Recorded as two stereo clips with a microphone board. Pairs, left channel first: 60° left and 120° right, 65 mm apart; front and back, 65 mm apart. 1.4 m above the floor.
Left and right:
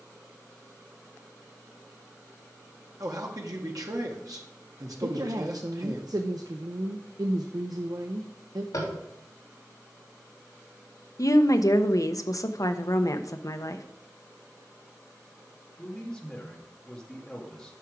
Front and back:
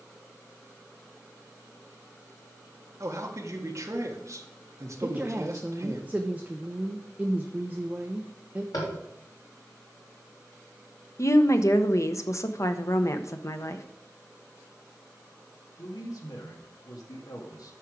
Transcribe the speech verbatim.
Oh, how could you betray us and still protest him? Said Mister Green in his breezy way. You, my dear Louise, will supply the romance of my life. Louise Merrick was the eldest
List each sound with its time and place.
3.0 s a man speaking: 140° right, 1.4 m
5.0 s a woman speaking: 115° right, 0.6 m
8.7 s tapping: 25° left, 2.5 m
11.2 s a woman speaking: 35° left, 0.7 m
15.8 s a man speaking: 20° right, 1.9 m